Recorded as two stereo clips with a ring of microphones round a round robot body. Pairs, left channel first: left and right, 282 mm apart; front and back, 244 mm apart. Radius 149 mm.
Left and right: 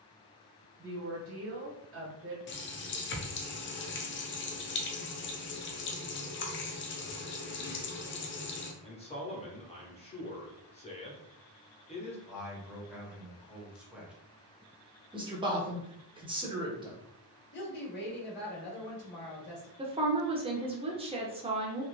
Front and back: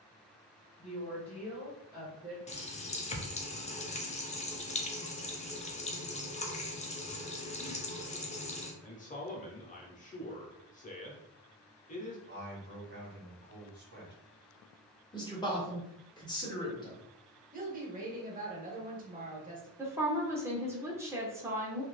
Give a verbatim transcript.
The ordeal of victory. And Solomon, I'm sure, saith, It is. I broke out in a cold sweat. Mister Botham, consider it done. He'll be raving about another one tomorrow, Dustin. The farmer was in his woodshed sawing wood.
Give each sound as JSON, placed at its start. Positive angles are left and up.
{"t": 0.8, "sound": "a woman speaking", "azimuth_deg": -65, "distance_m": 1.2}
{"t": 2.5, "sound": "a running tap", "azimuth_deg": 55, "distance_m": 0.7}
{"t": 8.8, "sound": "a man speaking", "azimuth_deg": 35, "distance_m": 0.9}
{"t": 12.3, "sound": "a man speaking", "azimuth_deg": -175, "distance_m": 1.4}
{"t": 15.1, "sound": "a man speaking", "azimuth_deg": -45, "distance_m": 0.9}
{"t": 17.5, "sound": "a woman speaking", "azimuth_deg": 130, "distance_m": 1.5}
{"t": 19.8, "sound": "a woman speaking", "azimuth_deg": -120, "distance_m": 0.8}